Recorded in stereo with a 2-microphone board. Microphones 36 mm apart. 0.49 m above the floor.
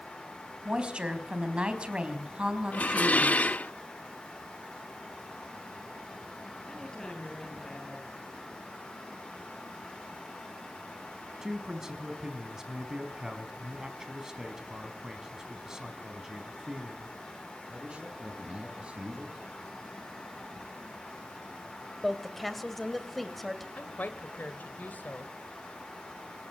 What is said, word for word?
Moisture from the night's rain hung on the ceilings. Two principal opinions may be upheld in the actual state of our acquaintance with the psychology of the feeling. Both the castles and the fleets are... T- I'm quite prepared to do so.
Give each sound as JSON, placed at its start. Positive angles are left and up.
{"t": 0.7, "sound": "a woman speaking", "side_deg": -30, "distance_m": 4.0}
{"t": 2.7, "sound": "dishes clattering", "side_deg": 50, "distance_m": 0.5}
{"t": 6.7, "sound": "a woman speaking", "side_deg": 20, "distance_m": 10.0}
{"t": 11.4, "sound": "a man speaking", "side_deg": -15, "distance_m": 3.5}
{"t": 17.7, "sound": "a man speaking", "side_deg": -25, "distance_m": 5.0}
{"t": 22.0, "sound": "a woman speaking", "side_deg": 5, "distance_m": 2.5}
{"t": 23.8, "sound": "a woman speaking", "side_deg": 65, "distance_m": 2.5}